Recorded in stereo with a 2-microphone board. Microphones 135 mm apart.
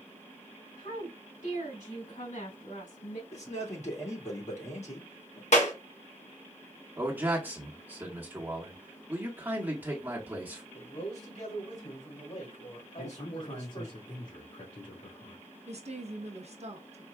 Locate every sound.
0.8 s a woman speaking: 80° left, 2.5 m; by 3.2 s 60° left (ahead or behind), 1.4 m
3.3 s a man speaking: 55° left (ahead or behind), 2 m
5.5 s a clap: 55° left (ahead or behind), 1.1 m
7.0 s a man speaking: 15° right (ahead or behind), 1.5 m
10.7 s a man speaking: 60° left (ahead or behind), 2.5 m
13.0 s a man speaking: 60° left (ahead or behind), 2.0 m
15.7 s a woman speaking: 55° right (ahead or behind), 0.6 m